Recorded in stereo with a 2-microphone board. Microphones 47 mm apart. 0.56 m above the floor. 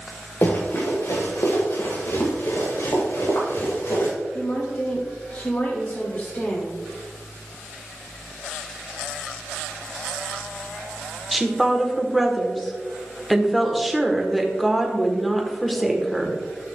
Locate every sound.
0.4 s running footsteps: 55° left (ahead or behind), 4 m; by 4.1 s 80° left, 6.5 m
4.3 s a woman speaking: 50° left (ahead or behind), 2 m
11.3 s a woman speaking: centre (ahead or behind), 1.4 m